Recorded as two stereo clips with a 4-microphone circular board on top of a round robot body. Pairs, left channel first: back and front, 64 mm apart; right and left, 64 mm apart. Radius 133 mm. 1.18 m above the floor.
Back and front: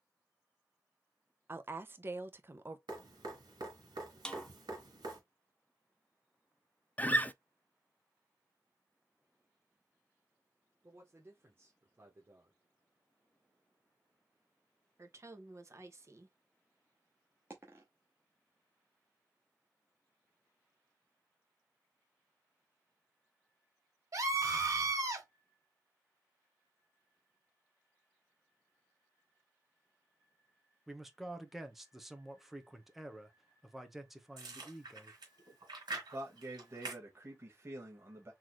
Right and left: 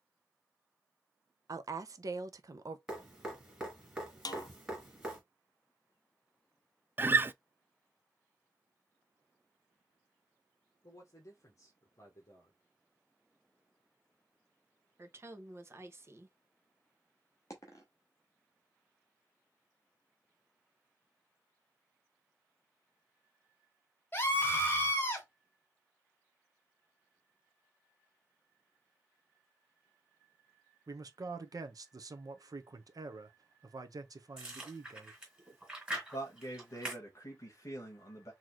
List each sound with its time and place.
1.5 s a woman speaking: 60° left, 0.7 m
2.9 s dripping: 5° left, 3 m
4.2 s a snare drum: 100° right, 0.5 m
7.0 s a guitar: 130° left, 0.6 m
10.8 s a man speaking: 55° right, 1.0 m
15.0 s a woman speaking: 45° left, 1.2 m
17.5 s a dropped coin: 50° right, 0.6 m
24.1 s a scream: 35° right, 2 m
30.9 s a man speaking: 90° left, 0.9 m
34.4 s chewing: 10° left, 2.5 m
35.9 s a man speaking: 50° right, 1.5 m